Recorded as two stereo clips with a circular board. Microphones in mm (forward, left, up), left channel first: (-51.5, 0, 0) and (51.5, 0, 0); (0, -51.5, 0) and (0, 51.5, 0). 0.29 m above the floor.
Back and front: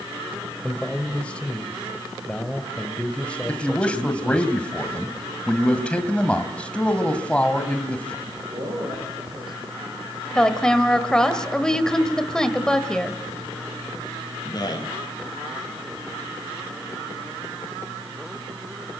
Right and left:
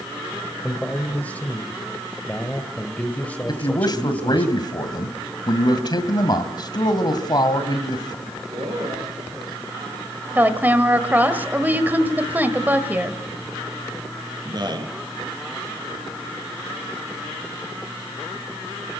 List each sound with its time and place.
0.6 s a man speaking: 130° right, 1.5 m
3.5 s a man speaking: 105° right, 2 m
8.2 s a man speaking: 40° left, 8.5 m
10.3 s a woman speaking: 110° left, 1.4 m
14.4 s a man speaking: 135° left, 3.5 m